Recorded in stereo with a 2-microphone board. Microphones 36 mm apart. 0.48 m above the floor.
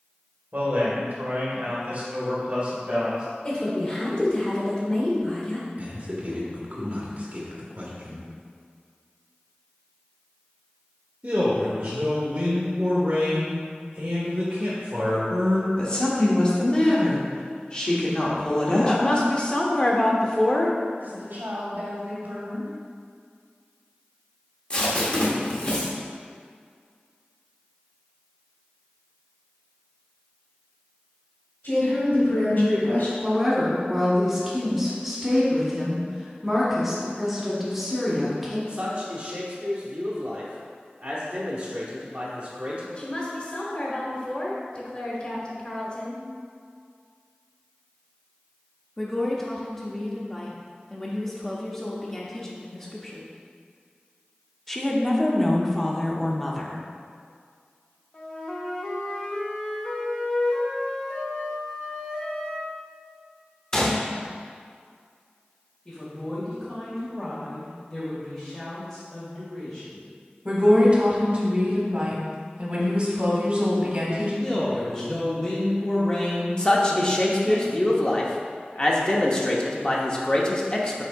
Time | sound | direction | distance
0.5 | a man speaking | 60° right (ahead or behind) | 2 m
3.5 | a woman speaking | 30° left (ahead or behind) | 1.6 m
5.8 | a man speaking | 45° right (ahead or behind) | 1.4 m
11.2 | a man speaking | 45° right (ahead or behind) | 1.1 m
15.8 | a woman speaking | 25° left (ahead or behind) | 1.2 m
18.9 | a woman speaking | 30° left (ahead or behind) | 0.9 m
21.0 | a woman speaking | 65° right (ahead or behind) | 2 m
24.7 | tape being pulled | 35° left (ahead or behind) | 1.5 m
31.6 | a woman speaking | 70° left (ahead or behind) | 2 m
33.2 | a woman speaking | 10° right (ahead or behind) | 1.4 m
38.7 | a man speaking | 45° right (ahead or behind) | 1.1 m
43.0 | a woman speaking | 30° left (ahead or behind) | 1.3 m
49.0 | a woman speaking | 15° left (ahead or behind) | 0.7 m
54.7 | a woman speaking | 10° left (ahead or behind) | 0.7 m
58.1 | a flute | 30° left (ahead or behind) | 0.8 m
63.7 | a gunshot | 15° left (ahead or behind) | 0.7 m
65.8 | a woman speaking | 20° left (ahead or behind) | 2 m
70.5 | a woman speaking | 30° right (ahead or behind) | 1.2 m
74.4 | a man speaking | 20° left (ahead or behind) | 1.0 m
76.6 | a man speaking | 25° left (ahead or behind) | 0.7 m